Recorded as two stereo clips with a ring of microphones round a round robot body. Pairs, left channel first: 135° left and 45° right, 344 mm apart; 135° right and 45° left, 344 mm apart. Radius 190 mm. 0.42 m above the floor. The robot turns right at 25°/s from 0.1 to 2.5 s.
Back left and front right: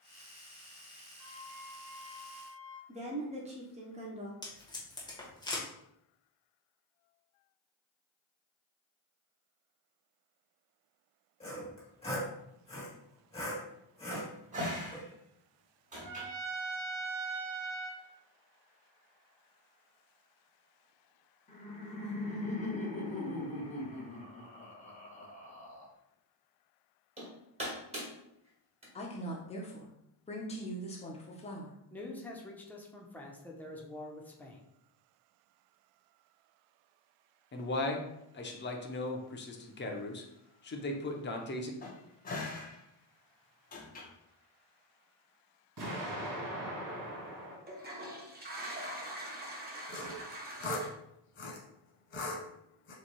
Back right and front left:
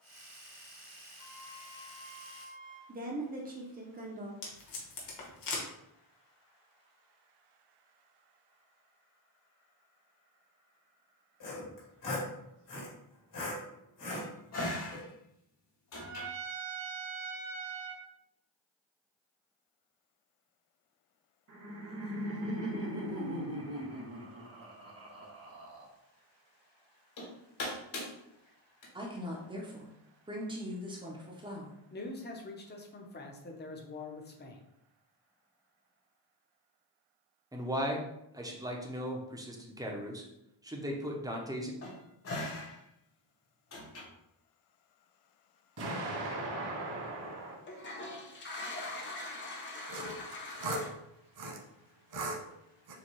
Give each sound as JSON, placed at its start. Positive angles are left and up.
{"t": 1.2, "sound": "a flute", "azimuth_deg": 150, "distance_m": 2.0}
{"t": 2.9, "sound": "a woman speaking", "azimuth_deg": 10, "distance_m": 0.8}
{"t": 4.4, "sound": "tape being pulled", "azimuth_deg": -150, "distance_m": 1.3}
{"t": 11.4, "sound": "sawing", "azimuth_deg": -155, "distance_m": 2.0}
{"t": 14.1, "sound": "a cupboard door", "azimuth_deg": -110, "distance_m": 1.6}
{"t": 15.9, "sound": "a trumpet", "azimuth_deg": -10, "distance_m": 1.2}
{"t": 21.5, "sound": "laughter", "azimuth_deg": 70, "distance_m": 1.4}
{"t": 27.2, "sound": "hammering", "azimuth_deg": -115, "distance_m": 1.8}
{"t": 28.9, "sound": "a woman speaking", "azimuth_deg": 100, "distance_m": 0.8}
{"t": 31.9, "sound": "a man speaking", "azimuth_deg": -145, "distance_m": 0.8}
{"t": 37.5, "sound": "a man speaking", "azimuth_deg": 115, "distance_m": 0.8}
{"t": 41.8, "sound": "a cupboard door", "azimuth_deg": -170, "distance_m": 1.1}
{"t": 45.8, "sound": "an explosion", "azimuth_deg": 0, "distance_m": 2.0}
{"t": 47.7, "sound": "a toilet flushing", "azimuth_deg": -95, "distance_m": 0.9}
{"t": 49.9, "sound": "sawing", "azimuth_deg": 75, "distance_m": 0.7}